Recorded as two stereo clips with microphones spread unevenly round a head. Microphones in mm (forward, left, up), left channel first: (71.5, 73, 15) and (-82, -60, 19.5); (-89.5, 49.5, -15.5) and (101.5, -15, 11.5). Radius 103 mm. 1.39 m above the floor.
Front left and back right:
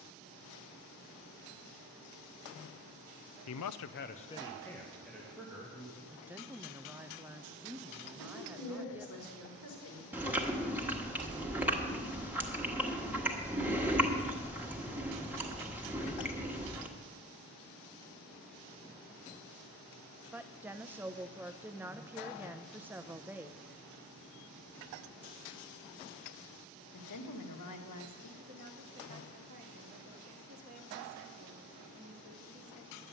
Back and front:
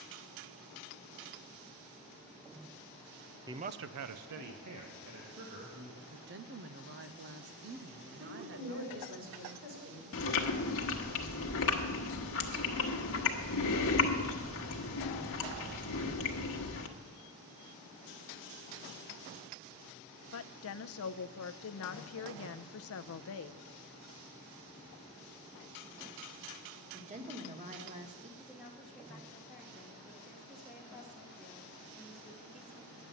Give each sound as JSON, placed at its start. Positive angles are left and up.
{"t": 3.5, "sound": "a man speaking", "azimuth_deg": 55, "distance_m": 0.6}
{"t": 6.1, "sound": "a woman speaking", "azimuth_deg": -55, "distance_m": 0.6}
{"t": 8.2, "sound": "a woman speaking", "azimuth_deg": 10, "distance_m": 4.0}
{"t": 10.1, "sound": "chewing", "azimuth_deg": 140, "distance_m": 1.3}
{"t": 20.3, "sound": "a woman speaking", "azimuth_deg": 140, "distance_m": 0.6}
{"t": 26.9, "sound": "a woman speaking", "azimuth_deg": 40, "distance_m": 1.6}
{"t": 28.4, "sound": "a woman speaking", "azimuth_deg": -105, "distance_m": 1.8}